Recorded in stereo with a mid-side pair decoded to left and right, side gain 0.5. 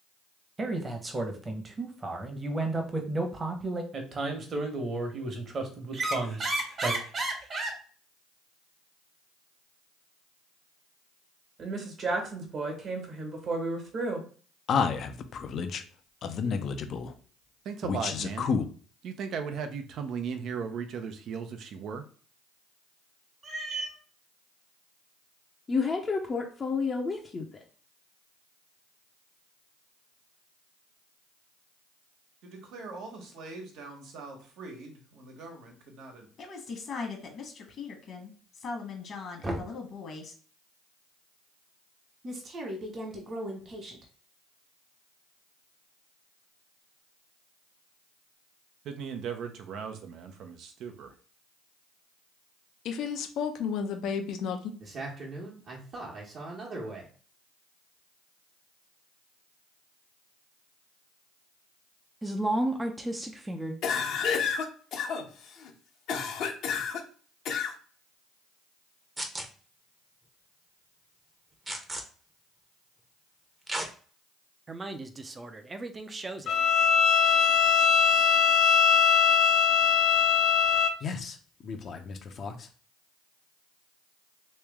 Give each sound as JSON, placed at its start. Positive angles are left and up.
{"t": 0.6, "sound": "a man speaking", "azimuth_deg": -25, "distance_m": 1.1}
{"t": 3.9, "sound": "a man speaking", "azimuth_deg": -40, "distance_m": 1.3}
{"t": 5.9, "sound": "a squeak", "azimuth_deg": -40, "distance_m": 1.2}
{"t": 11.6, "sound": "a woman speaking", "azimuth_deg": -55, "distance_m": 1.5}
{"t": 14.7, "sound": "a man speaking", "azimuth_deg": 50, "distance_m": 0.6}
{"t": 17.6, "sound": "a man speaking", "azimuth_deg": -60, "distance_m": 0.6}
{"t": 23.4, "sound": "a cat meowing", "azimuth_deg": -50, "distance_m": 1.4}
{"t": 25.7, "sound": "a woman speaking", "azimuth_deg": 35, "distance_m": 0.7}
{"t": 32.4, "sound": "a man speaking", "azimuth_deg": -70, "distance_m": 1.3}
{"t": 36.4, "sound": "a woman speaking", "azimuth_deg": 50, "distance_m": 1.3}
{"t": 39.4, "sound": "knocking", "azimuth_deg": -20, "distance_m": 0.8}
{"t": 42.2, "sound": "a woman speaking", "azimuth_deg": -35, "distance_m": 1.4}
{"t": 48.9, "sound": "a man speaking", "azimuth_deg": -65, "distance_m": 0.8}
{"t": 52.9, "sound": "a woman speaking", "azimuth_deg": 65, "distance_m": 0.7}
{"t": 54.8, "sound": "a man speaking", "azimuth_deg": -50, "distance_m": 1.2}
{"t": 62.2, "sound": "a woman speaking", "azimuth_deg": -10, "distance_m": 0.6}
{"t": 63.8, "sound": "a cough", "azimuth_deg": 65, "distance_m": 1.0}
{"t": 69.2, "sound": "tearing paper", "azimuth_deg": -15, "distance_m": 0.9}
{"t": 74.7, "sound": "a man speaking", "azimuth_deg": -25, "distance_m": 0.7}
{"t": 76.5, "sound": "a violin", "azimuth_deg": 60, "distance_m": 0.7}
{"t": 81.0, "sound": "a man speaking", "azimuth_deg": 50, "distance_m": 0.7}